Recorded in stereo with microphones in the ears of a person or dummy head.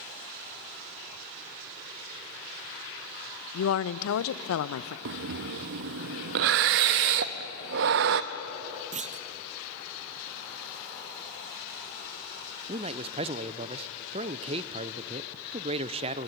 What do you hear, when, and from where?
3.5 s a woman speaking: 80° left, 0.8 m
5.0 s breathing: 50° right (ahead or behind), 0.7 m
7.2 s a pop: 55° right (ahead or behind), 0.9 m
8.9 s a clunk: 35° right (ahead or behind), 0.8 m
12.7 s a man speaking: 25° right (ahead or behind), 0.6 m